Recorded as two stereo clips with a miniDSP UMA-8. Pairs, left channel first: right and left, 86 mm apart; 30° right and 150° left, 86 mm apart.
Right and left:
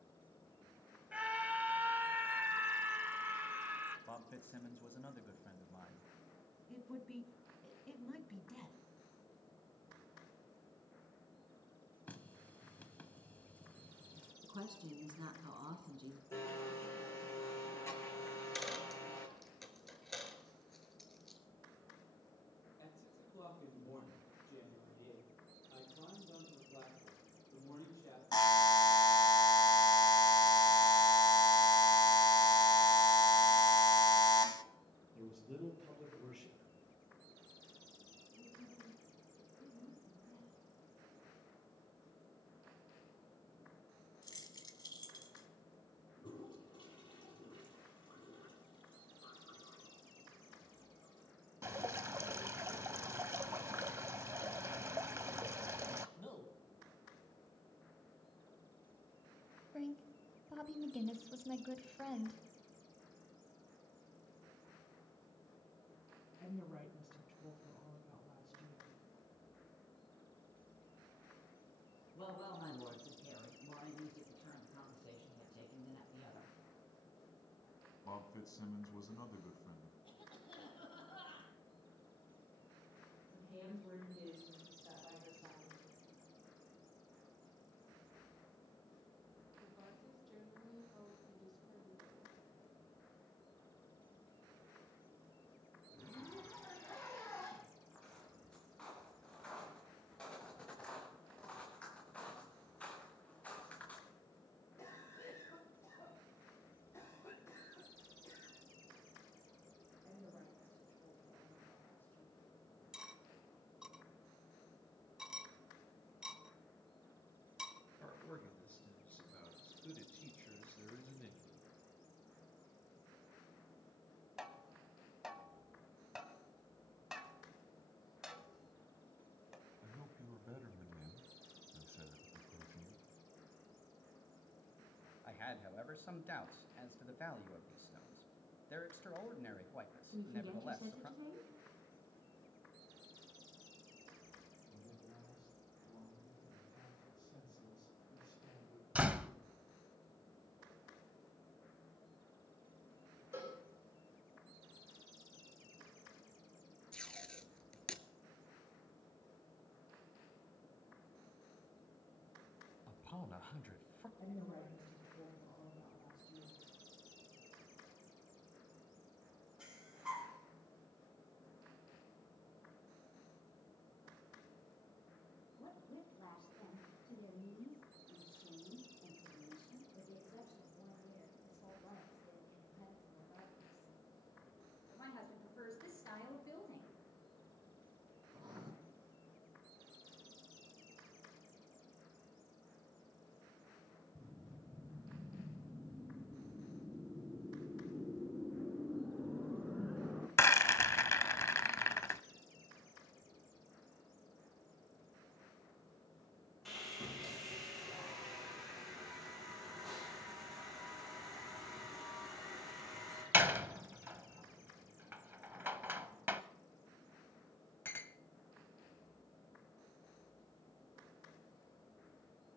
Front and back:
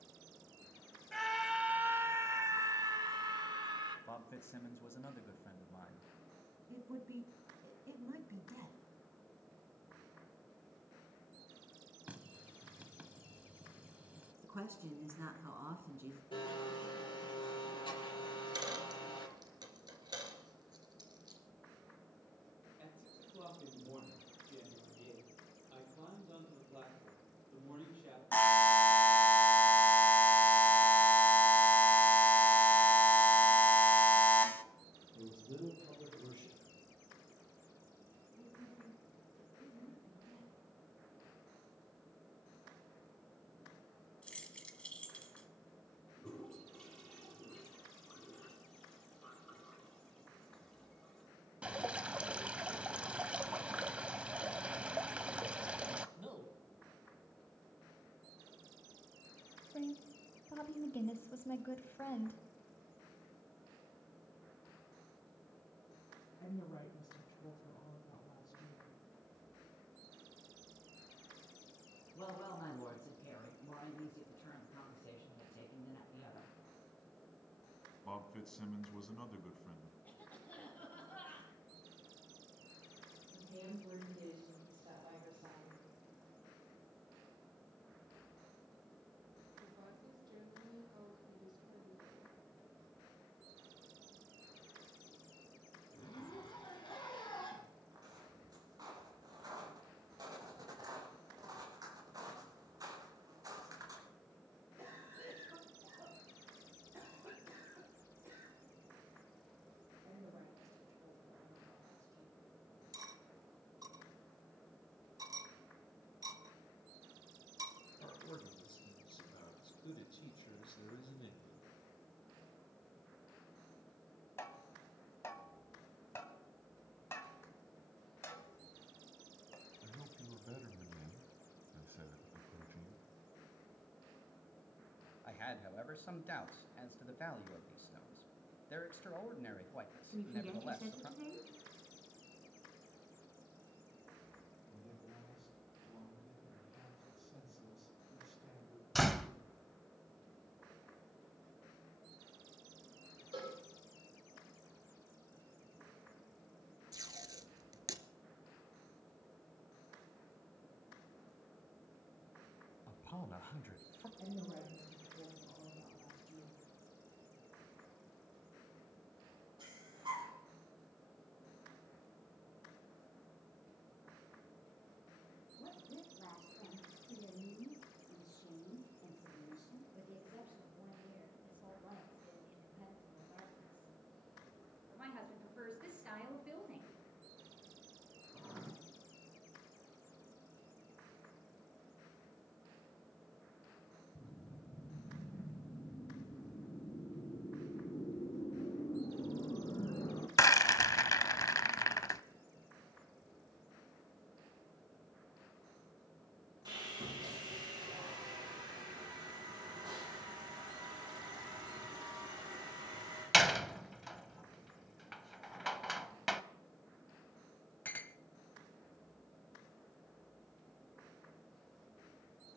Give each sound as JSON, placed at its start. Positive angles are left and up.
{"t": 1.1, "sound": "a scream", "azimuth_deg": 50, "distance_m": 1.0}
{"t": 4.1, "sound": "a man speaking", "azimuth_deg": -50, "distance_m": 1.2}
{"t": 6.7, "sound": "a woman speaking", "azimuth_deg": -170, "distance_m": 1.5}
{"t": 12.1, "sound": "a running tap", "azimuth_deg": -150, "distance_m": 1.0}
{"t": 14.4, "sound": "a woman speaking", "azimuth_deg": 90, "distance_m": 2.0}
{"t": 16.3, "sound": "a blender", "azimuth_deg": -35, "distance_m": 5.0}
{"t": 18.3, "sound": "a dropped coin", "azimuth_deg": -175, "distance_m": 2.0}
{"t": 22.8, "sound": "a man speaking", "azimuth_deg": -140, "distance_m": 6.5}
{"t": 28.3, "sound": "a buzzer", "azimuth_deg": -90, "distance_m": 0.7}
{"t": 35.1, "sound": "a man speaking", "azimuth_deg": 175, "distance_m": 6.0}
{"t": 38.4, "sound": "a woman speaking", "azimuth_deg": -120, "distance_m": 2.5}
{"t": 44.2, "sound": "keys jangling", "azimuth_deg": -105, "distance_m": 1.4}
{"t": 46.2, "sound": "a toilet flushing", "azimuth_deg": -115, "distance_m": 7.5}
{"t": 51.6, "sound": "dripping", "azimuth_deg": 85, "distance_m": 0.7}
{"t": 56.2, "sound": "a man speaking", "azimuth_deg": -145, "distance_m": 2.0}
{"t": 59.7, "sound": "a woman speaking", "azimuth_deg": -5, "distance_m": 1.0}
{"t": 66.4, "sound": "a woman speaking", "azimuth_deg": -5, "distance_m": 2.0}
{"t": 72.2, "sound": "a woman speaking", "azimuth_deg": -85, "distance_m": 3.0}
{"t": 78.0, "sound": "a man speaking", "azimuth_deg": -115, "distance_m": 1.8}
{"t": 80.0, "sound": "a cough", "azimuth_deg": -100, "distance_m": 7.0}
{"t": 83.3, "sound": "a woman speaking", "azimuth_deg": 170, "distance_m": 10.0}
{"t": 89.6, "sound": "a woman speaking", "azimuth_deg": 180, "distance_m": 7.5}
{"t": 95.9, "sound": "a zipper", "azimuth_deg": -35, "distance_m": 3.0}
{"t": 97.9, "sound": "footsteps", "azimuth_deg": -170, "distance_m": 9.0}
{"t": 104.8, "sound": "a cough", "azimuth_deg": -150, "distance_m": 8.0}
{"t": 110.0, "sound": "a woman speaking", "azimuth_deg": -155, "distance_m": 10.0}
{"t": 112.9, "sound": "cutlery clinking", "azimuth_deg": 170, "distance_m": 1.0}
{"t": 118.0, "sound": "a man speaking", "azimuth_deg": -20, "distance_m": 3.5}
{"t": 124.4, "sound": "tapping", "azimuth_deg": 10, "distance_m": 1.9}
{"t": 129.8, "sound": "a man speaking", "azimuth_deg": 115, "distance_m": 1.1}
{"t": 135.2, "sound": "a man speaking", "azimuth_deg": -65, "distance_m": 1.2}
{"t": 140.1, "sound": "a woman speaking", "azimuth_deg": 75, "distance_m": 2.5}
{"t": 144.7, "sound": "a man speaking", "azimuth_deg": -125, "distance_m": 6.5}
{"t": 148.9, "sound": "a door slam", "azimuth_deg": 60, "distance_m": 0.8}
{"t": 153.3, "sound": "a cowbell", "azimuth_deg": 150, "distance_m": 8.5}
{"t": 156.9, "sound": "tape being pulled", "azimuth_deg": -170, "distance_m": 0.8}
{"t": 162.9, "sound": "a man speaking", "azimuth_deg": -45, "distance_m": 1.0}
{"t": 164.2, "sound": "a woman speaking", "azimuth_deg": -125, "distance_m": 7.5}
{"t": 169.6, "sound": "breathing", "azimuth_deg": 170, "distance_m": 6.5}
{"t": 175.6, "sound": "a woman speaking", "azimuth_deg": -75, "distance_m": 3.5}
{"t": 179.9, "sound": "a woman speaking", "azimuth_deg": -140, "distance_m": 6.5}
{"t": 184.9, "sound": "a woman speaking", "azimuth_deg": -135, "distance_m": 4.5}
{"t": 188.3, "sound": "writing", "azimuth_deg": 75, "distance_m": 3.0}
{"t": 194.2, "sound": "a whoosh", "azimuth_deg": 0, "distance_m": 1.3}
{"t": 200.4, "sound": "a rattle", "azimuth_deg": -50, "distance_m": 0.6}
{"t": 206.7, "sound": "sawing", "azimuth_deg": 180, "distance_m": 8.5}
{"t": 213.3, "sound": "a door slam", "azimuth_deg": 65, "distance_m": 0.7}
{"t": 217.8, "sound": "a clink", "azimuth_deg": -70, "distance_m": 0.6}